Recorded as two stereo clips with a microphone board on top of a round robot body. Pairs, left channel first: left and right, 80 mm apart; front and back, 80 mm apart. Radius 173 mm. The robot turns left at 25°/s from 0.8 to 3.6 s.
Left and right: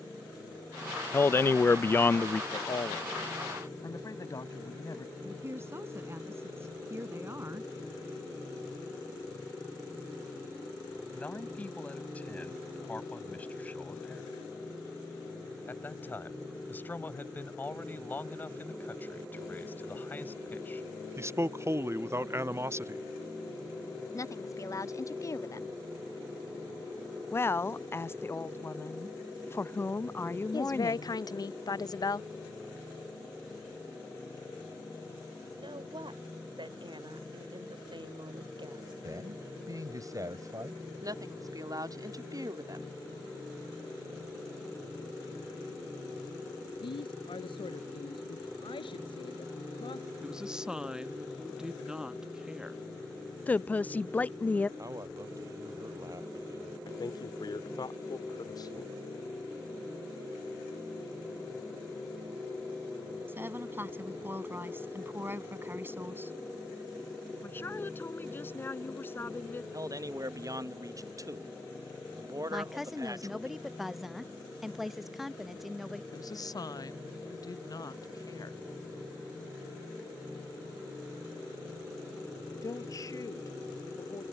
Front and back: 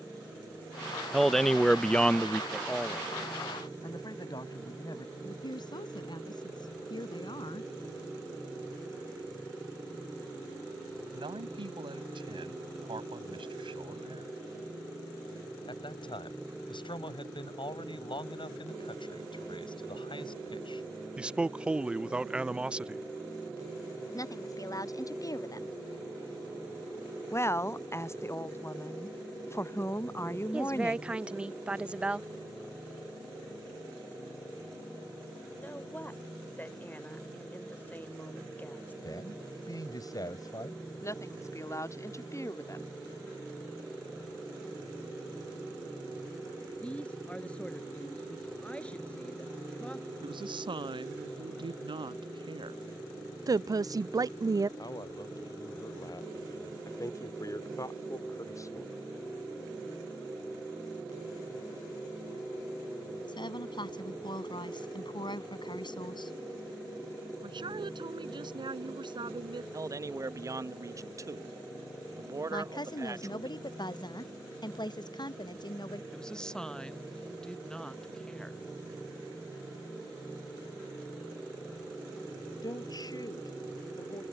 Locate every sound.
1.1 s a man speaking: 90° left; by 2.4 s 55° left
2.5 s a man speaking: 85° left; by 3.4 s 65° left
3.8 s a man speaking: 40° left
5.2 s a woman speaking: 30° right
11.1 s a man speaking: 160° left
15.7 s a man speaking: 20° left
21.2 s a man speaking: 110° right
24.1 s a woman speaking: 40° left
27.3 s a woman speaking: 40° left
30.5 s a woman speaking: 105° left
35.6 s a woman speaking: 70° right
39.0 s a man speaking: 45° right
41.0 s a woman speaking: 50° right
46.8 s a man speaking: 75° left
50.2 s a woman speaking: 170° right
53.5 s a woman speaking: 155° left
54.8 s a man speaking: 40° right
56.9 s a man speaking: 50° left
63.3 s a woman speaking: 25° right
67.4 s a woman speaking: 155° left
69.7 s a man speaking: 135° right
72.5 s a woman speaking: 5° right
76.1 s a woman speaking: 80° left
82.6 s a woman speaking: 40° left